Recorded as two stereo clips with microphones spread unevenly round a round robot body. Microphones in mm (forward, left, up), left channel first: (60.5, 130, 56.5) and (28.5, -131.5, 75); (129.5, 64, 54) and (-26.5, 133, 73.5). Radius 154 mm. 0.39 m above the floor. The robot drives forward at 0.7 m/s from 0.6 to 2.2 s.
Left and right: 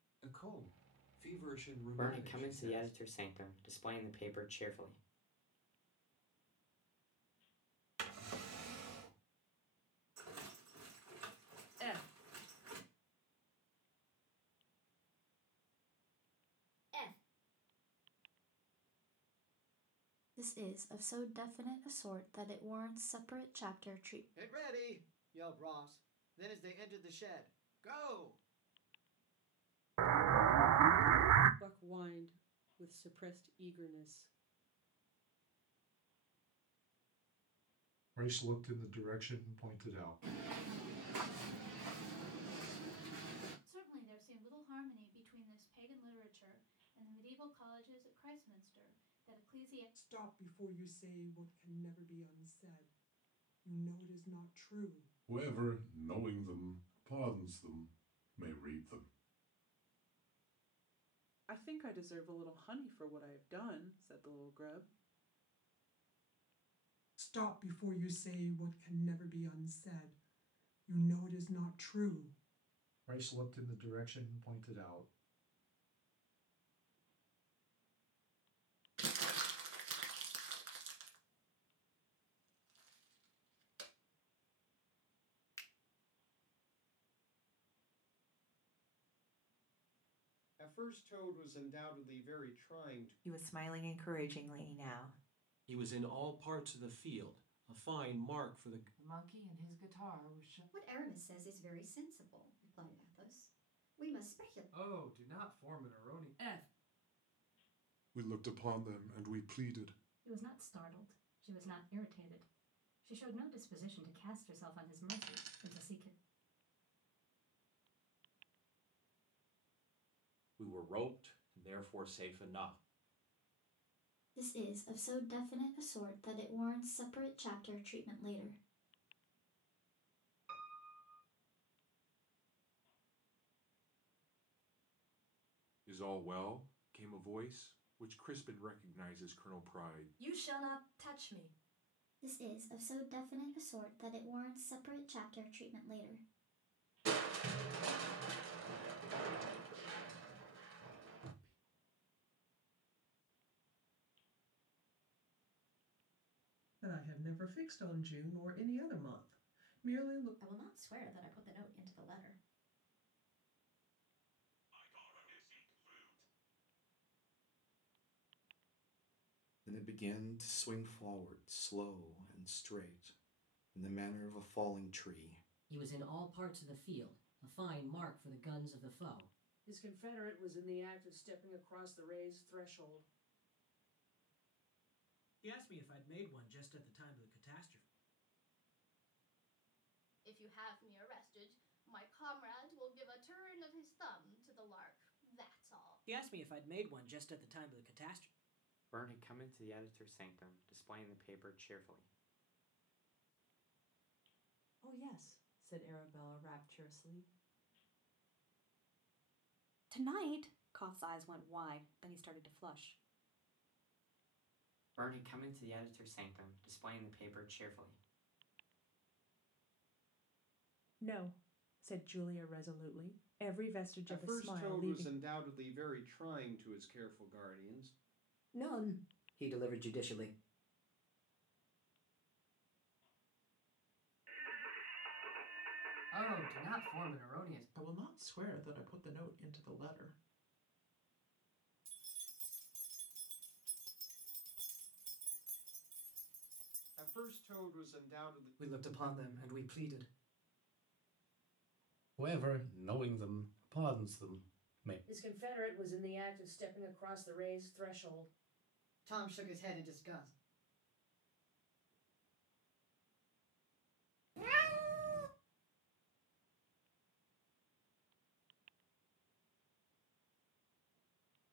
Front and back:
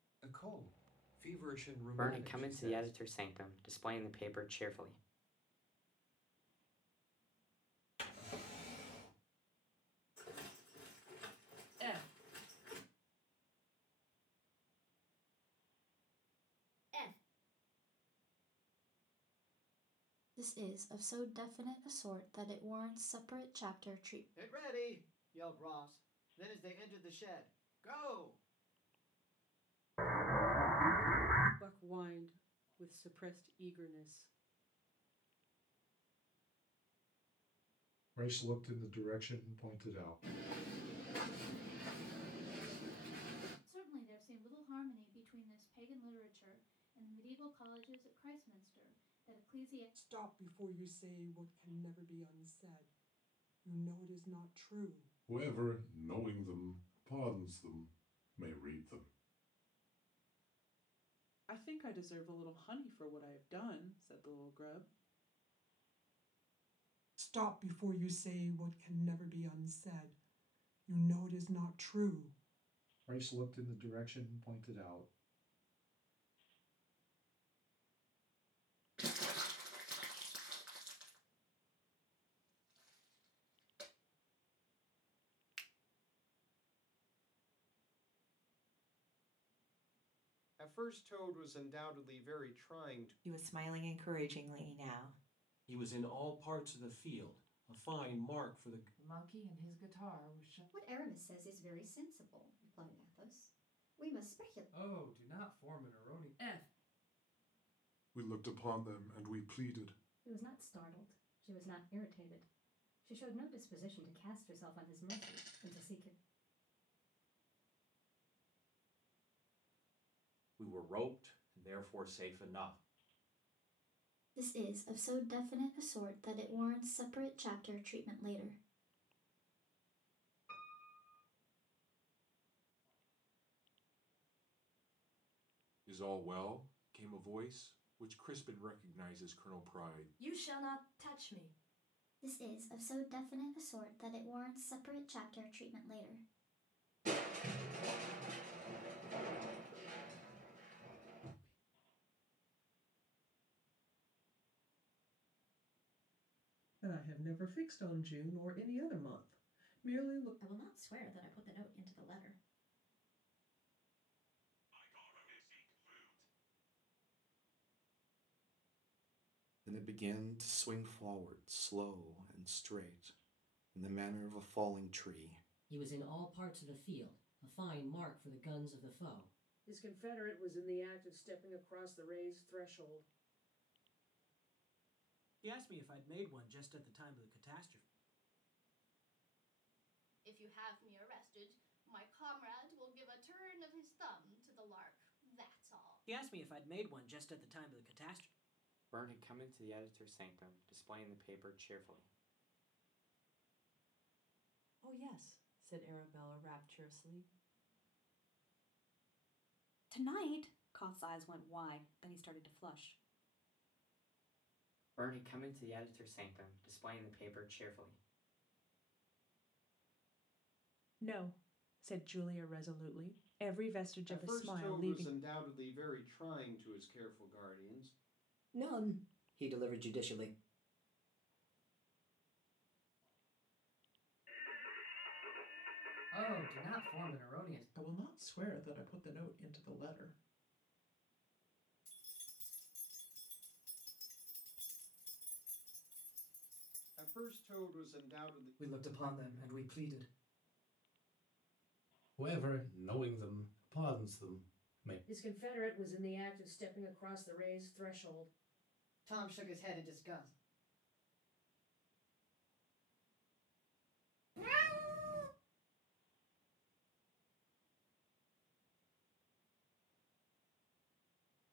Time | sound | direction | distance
0.2 | a man speaking | 30° left | 2 m
2.0 | a man speaking | 40° left | 1.1 m
8.0 | a drawer | 80° right | 1.2 m
10.2 | a rattle | 100° right | 3 m
11.8 | a woman speaking | 175° left | 1.4 m
16.9 | a woman speaking | 170° right | 1.4 m
20.4 | a woman speaking | 175° right | 0.8 m
24.4 | a man speaking | 90° right | 1.0 m
30.0 | an explosion | 110° right | 0.5 m
31.6 | a woman speaking | 120° right | 0.9 m
38.2 | a man speaking | 60° right | 3 m
40.2 | footsteps | 90° right | 2.5 m
43.7 | a woman speaking | 80° right | 2.5 m
50.0 | a woman speaking | 110° left | 1.3 m
55.3 | a man speaking | 80° right | 2 m
61.5 | a woman speaking | 15° right | 0.9 m
67.2 | a woman speaking | 115° left | 1.3 m
73.1 | a man speaking | 125° right | 2.5 m
79.0 | crumpling | 120° right | 1.3 m
85.6 | a finger snap | 45° left | 1.1 m
90.6 | a man speaking | 55° left | 1.3 m
93.2 | a woman speaking | 150° left | 0.9 m
95.7 | a man speaking | 80° right | 1.2 m
99.0 | a woman speaking | 105° right | 3 m
100.7 | a woman speaking | 130° right | 1.9 m
104.7 | a man speaking | 50° right | 2.5 m
106.4 | a woman speaking | 85° right | 3 m
108.2 | a man speaking | 80° right | 0.8 m
110.2 | a woman speaking | 100° right | 2 m
115.1 | a dropped coin | 135° right | 0.5 m
120.6 | a man speaking | 145° right | 1.0 m
124.4 | a woman speaking | 135° left | 1.1 m
130.5 | a piano | 105° right | 2.5 m
135.9 | a man speaking | straight behind | 0.8 m
140.2 | a woman speaking | 65° right | 3 m
142.2 | a woman speaking | 100° right | 1.1 m
147.1 | crushing | 145° right | 0.5 m
151.4 | whispering | 70° right | 1.2 m
156.8 | a woman speaking | 50° right | 2.5 m
160.4 | a woman speaking | 40° right | 2.0 m
164.7 | whispering | 165° right | 1.7 m
169.7 | a man speaking | 125° left | 1.0 m
175.7 | a man speaking | 50° right | 2.5 m
179.7 | a woman speaking | 100° right | 2.5 m
185.4 | a man speaking | 95° left | 1.4 m
190.2 | a woman speaking | 145° left | 1.7 m
196.1 | a man speaking | 105° right | 0.8 m
198.9 | a man speaking | 145° left | 0.8 m
204.8 | a woman speaking | 150° left | 1.5 m
209.9 | a woman speaking | 30° right | 0.9 m
215.0 | a man speaking | 95° right | 3 m
221.0 | a woman speaking | 35° left | 0.8 m
224.1 | a man speaking | 55° right | 1.1 m
228.5 | a man speaking | 145° left | 0.9 m
234.3 | singing | 70° right | 1.3 m
236.1 | a man speaking | 95° right | 3.5 m
237.8 | a woman speaking | 35° right | 1.8 m
241.8 | keys jangling | 80° right | 3 m
247.0 | a man speaking | 110° right | 1.8 m
248.6 | a man speaking | 85° right | 1.7 m
252.2 | a man speaking | 55° right | 2 m
255.1 | a woman speaking | 45° right | 1.8 m
259.1 | a man speaking | 135° right | 1.9 m
264.4 | a cat meowing | 160° right | 0.7 m